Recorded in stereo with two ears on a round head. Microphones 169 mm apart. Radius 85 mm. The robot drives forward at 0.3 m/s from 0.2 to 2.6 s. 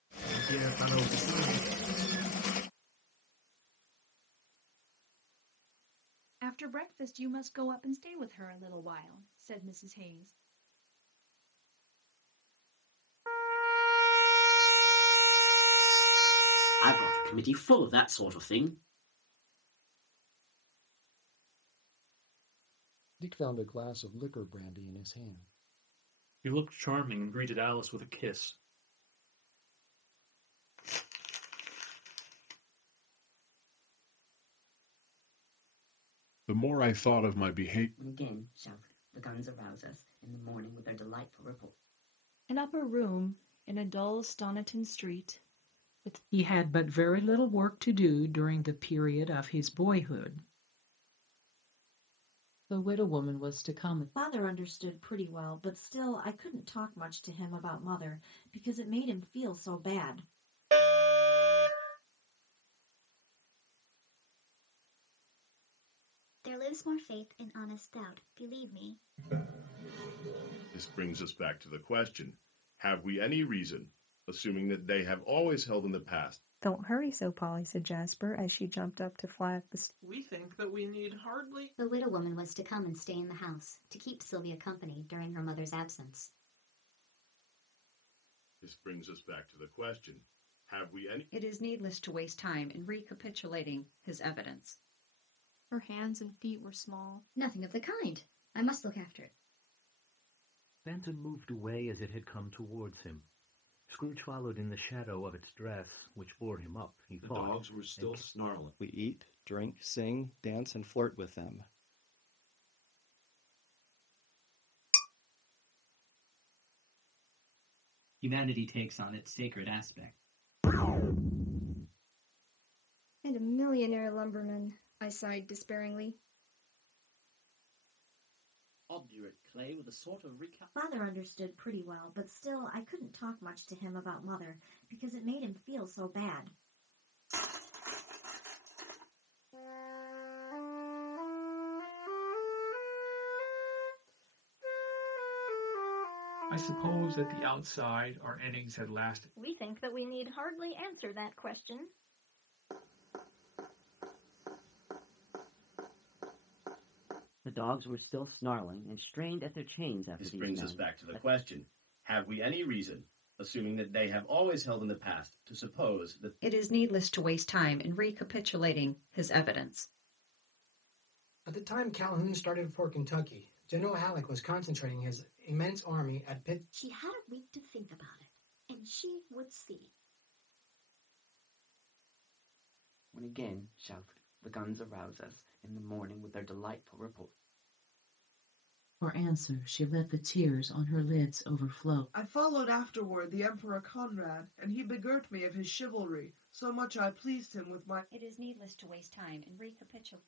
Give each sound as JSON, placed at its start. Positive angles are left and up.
{"t": 0.3, "sound": "a man speaking", "side_deg": 80, "distance_m": 1.1}
{"t": 6.4, "sound": "a woman speaking", "side_deg": -55, "distance_m": 0.9}
{"t": 13.3, "sound": "a trumpet", "side_deg": -20, "distance_m": 1.2}
{"t": 16.8, "sound": "a man speaking", "side_deg": 80, "distance_m": 1.6}
{"t": 23.2, "sound": "a man speaking", "side_deg": 30, "distance_m": 0.7}
{"t": 26.4, "sound": "a man speaking", "side_deg": -45, "distance_m": 1.1}
{"t": 30.8, "sound": "crumpling", "side_deg": 40, "distance_m": 0.7}
{"t": 36.5, "sound": "a man speaking", "side_deg": 45, "distance_m": 0.5}
{"t": 38.0, "sound": "a man speaking", "side_deg": 60, "distance_m": 2.0}
{"t": 42.5, "sound": "a woman speaking", "side_deg": 35, "distance_m": 0.9}
{"t": 46.3, "sound": "a woman speaking", "side_deg": 65, "distance_m": 0.7}
{"t": 52.7, "sound": "a woman speaking", "side_deg": 25, "distance_m": 0.9}
{"t": 54.1, "sound": "a woman speaking", "side_deg": 30, "distance_m": 1.2}
{"t": 60.7, "sound": "an alarm", "side_deg": -40, "distance_m": 2.5}
{"t": 66.4, "sound": "a woman speaking", "side_deg": 65, "distance_m": 1.2}
{"t": 69.2, "sound": "a toilet flushing", "side_deg": -60, "distance_m": 1.1}
{"t": 70.7, "sound": "a man speaking", "side_deg": 50, "distance_m": 1.1}
{"t": 76.6, "sound": "a woman speaking", "side_deg": 15, "distance_m": 0.5}
{"t": 80.0, "sound": "a woman speaking", "side_deg": -80, "distance_m": 1.2}
{"t": 81.8, "sound": "a woman speaking", "side_deg": 80, "distance_m": 1.3}
{"t": 88.6, "sound": "a man speaking", "side_deg": 80, "distance_m": 1.8}
{"t": 91.3, "sound": "a woman speaking", "side_deg": 60, "distance_m": 1.1}
{"t": 95.7, "sound": "a woman speaking", "side_deg": 80, "distance_m": 0.8}
{"t": 97.4, "sound": "a woman speaking", "side_deg": 50, "distance_m": 1.4}
{"t": 100.8, "sound": "a man speaking", "side_deg": 10, "distance_m": 0.5}
{"t": 107.2, "sound": "a man speaking", "side_deg": 85, "distance_m": 1.8}
{"t": 108.8, "sound": "a man speaking", "side_deg": 40, "distance_m": 0.5}
{"t": 114.9, "sound": "dishes clattering", "side_deg": 10, "distance_m": 0.8}
{"t": 118.2, "sound": "a man speaking", "side_deg": -40, "distance_m": 2.5}
{"t": 120.6, "sound": "an explosion", "side_deg": 15, "distance_m": 0.6}
{"t": 123.2, "sound": "a woman speaking", "side_deg": 55, "distance_m": 0.8}
{"t": 128.9, "sound": "a man speaking", "side_deg": -45, "distance_m": 1.9}
{"t": 130.8, "sound": "a woman speaking", "side_deg": -55, "distance_m": 1.5}
{"t": 137.3, "sound": "cutlery clinking", "side_deg": -15, "distance_m": 1.7}
{"t": 139.5, "sound": "a flute", "side_deg": 20, "distance_m": 0.9}
{"t": 146.5, "sound": "a man speaking", "side_deg": -80, "distance_m": 1.9}
{"t": 149.4, "sound": "a woman speaking", "side_deg": 10, "distance_m": 1.0}
{"t": 152.7, "sound": "dripping", "side_deg": -20, "distance_m": 1.5}
{"t": 157.4, "sound": "a man speaking", "side_deg": 10, "distance_m": 0.6}
{"t": 160.2, "sound": "a man speaking", "side_deg": -55, "distance_m": 2.0}
{"t": 166.4, "sound": "a woman speaking", "side_deg": 60, "distance_m": 1.0}
{"t": 171.5, "sound": "a man speaking", "side_deg": 55, "distance_m": 2.0}
{"t": 176.7, "sound": "a woman speaking", "side_deg": -65, "distance_m": 1.8}
{"t": 183.1, "sound": "a man speaking", "side_deg": 5, "distance_m": 1.4}
{"t": 189.0, "sound": "a woman speaking", "side_deg": 70, "distance_m": 1.1}
{"t": 192.1, "sound": "a woman speaking", "side_deg": 65, "distance_m": 2.0}
{"t": 198.1, "sound": "a woman speaking", "side_deg": -35, "distance_m": 2.0}